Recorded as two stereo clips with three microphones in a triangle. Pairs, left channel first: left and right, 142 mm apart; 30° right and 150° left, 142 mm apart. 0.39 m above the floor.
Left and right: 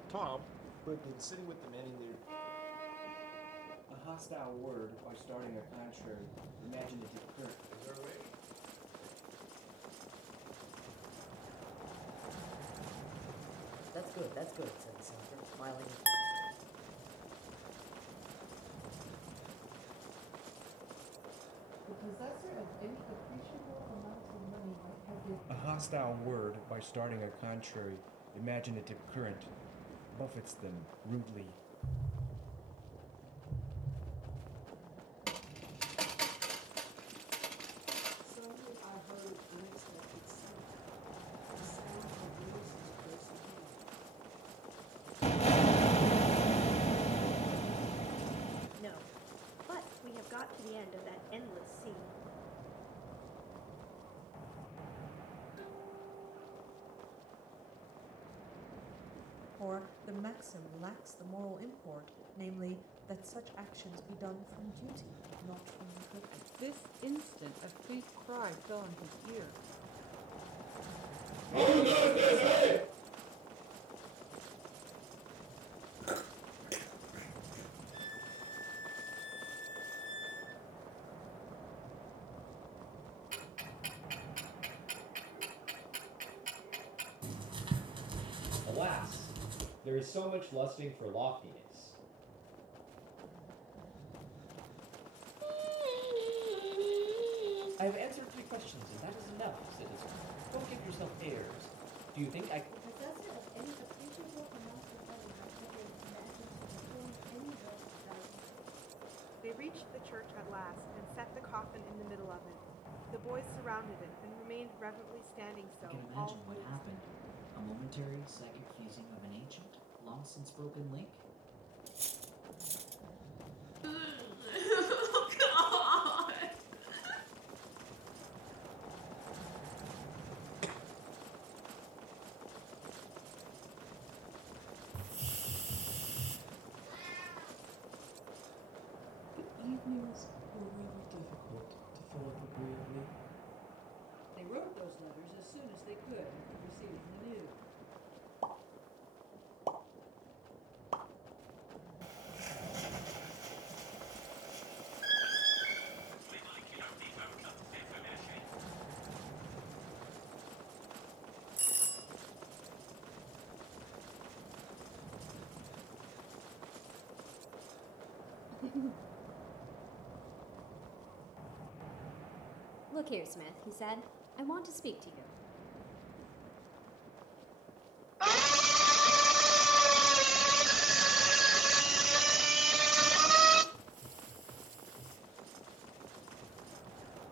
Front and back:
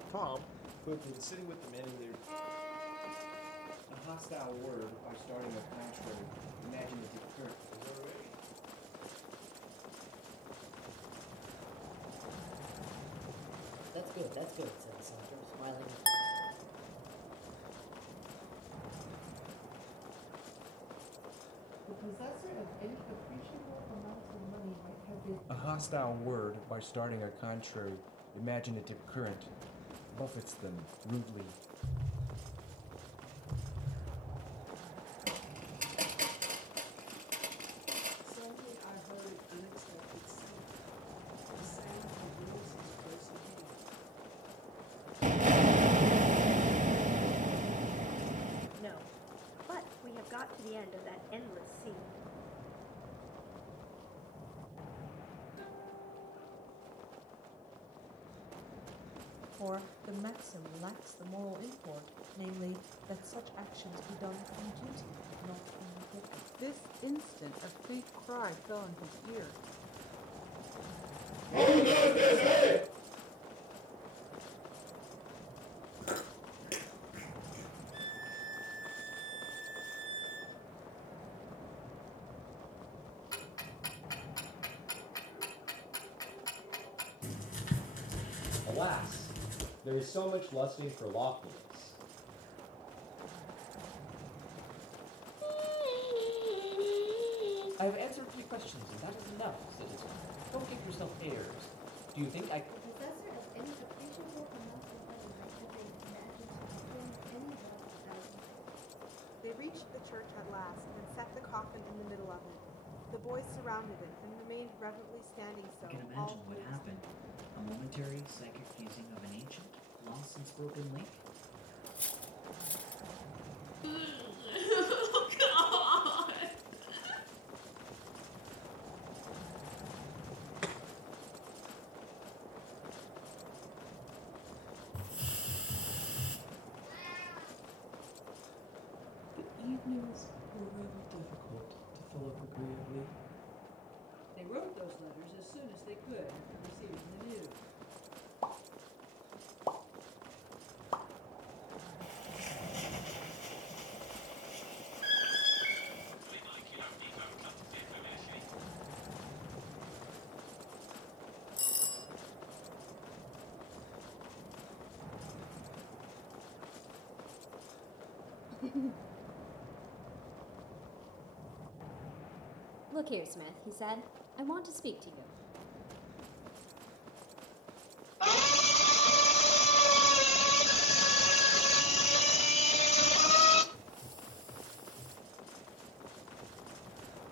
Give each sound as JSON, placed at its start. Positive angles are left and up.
{"t": 0.1, "sound": "a man speaking", "azimuth_deg": 5, "distance_m": 0.8}
{"t": 2.3, "sound": "a violin", "azimuth_deg": 65, "distance_m": 1.5}
{"t": 3.9, "sound": "a man speaking", "azimuth_deg": -40, "distance_m": 8.0}
{"t": 7.6, "sound": "a man speaking", "azimuth_deg": -10, "distance_m": 6.5}
{"t": 13.9, "sound": "a man speaking", "azimuth_deg": 155, "distance_m": 1.9}
{"t": 16.1, "sound": "a clink", "azimuth_deg": -20, "distance_m": 0.7}
{"t": 21.9, "sound": "a woman speaking", "azimuth_deg": -35, "distance_m": 3.0}
{"t": 25.5, "sound": "a man speaking", "azimuth_deg": -75, "distance_m": 1.4}
{"t": 31.8, "sound": "an explosion", "azimuth_deg": 125, "distance_m": 1.5}
{"t": 35.3, "sound": "a dropped coin", "azimuth_deg": 175, "distance_m": 1.9}
{"t": 38.2, "sound": "a woman speaking", "azimuth_deg": -50, "distance_m": 4.0}
{"t": 45.2, "sound": "an explosion", "azimuth_deg": 125, "distance_m": 0.7}
{"t": 48.8, "sound": "a woman speaking", "azimuth_deg": 30, "distance_m": 1.6}
{"t": 55.6, "sound": "a guitar", "azimuth_deg": -30, "distance_m": 6.5}
{"t": 59.6, "sound": "a woman speaking", "azimuth_deg": -155, "distance_m": 2.0}
{"t": 66.3, "sound": "a woman speaking", "azimuth_deg": -70, "distance_m": 1.0}
{"t": 71.5, "sound": "a shout", "azimuth_deg": -50, "distance_m": 5.0}
{"t": 76.0, "sound": "chewing", "azimuth_deg": -20, "distance_m": 8.5}
{"t": 77.9, "sound": "a violin", "azimuth_deg": -65, "distance_m": 5.0}
{"t": 83.3, "sound": "ticking", "azimuth_deg": -95, "distance_m": 4.0}
{"t": 87.2, "sound": "writing", "azimuth_deg": -40, "distance_m": 2.5}
{"t": 88.7, "sound": "a man speaking", "azimuth_deg": -80, "distance_m": 2.5}
{"t": 95.4, "sound": "singing", "azimuth_deg": -60, "distance_m": 1.4}
{"t": 97.8, "sound": "a man speaking", "azimuth_deg": -65, "distance_m": 2.5}
{"t": 102.7, "sound": "a woman speaking", "azimuth_deg": -20, "distance_m": 7.5}
{"t": 109.4, "sound": "a woman speaking", "azimuth_deg": -20, "distance_m": 1.1}
{"t": 115.8, "sound": "a man speaking", "azimuth_deg": -35, "distance_m": 5.0}
{"t": 121.9, "sound": "cutlery clinking", "azimuth_deg": -110, "distance_m": 0.7}
{"t": 123.8, "sound": "crying", "azimuth_deg": 20, "distance_m": 2.5}
{"t": 130.6, "sound": "chopping", "azimuth_deg": -130, "distance_m": 4.0}
{"t": 134.9, "sound": "a hiss", "azimuth_deg": -125, "distance_m": 3.0}
{"t": 136.8, "sound": "a cat meowing", "azimuth_deg": -35, "distance_m": 6.5}
{"t": 139.2, "sound": "a woman speaking", "azimuth_deg": -65, "distance_m": 4.5}
{"t": 144.4, "sound": "a woman speaking", "azimuth_deg": -65, "distance_m": 4.0}
{"t": 148.4, "sound": "a pop", "azimuth_deg": -75, "distance_m": 1.5}
{"t": 152.0, "sound": "a bird", "azimuth_deg": -30, "distance_m": 2.5}
{"t": 156.2, "sound": "whispering", "azimuth_deg": -160, "distance_m": 2.5}
{"t": 161.6, "sound": "a doorbell", "azimuth_deg": -25, "distance_m": 1.4}
{"t": 168.5, "sound": "a giggle", "azimuth_deg": -120, "distance_m": 0.7}
{"t": 172.9, "sound": "a woman speaking", "azimuth_deg": 125, "distance_m": 1.2}
{"t": 178.2, "sound": "a scream", "azimuth_deg": -5, "distance_m": 1.4}
{"t": 183.7, "sound": "a hiss", "azimuth_deg": -90, "distance_m": 4.5}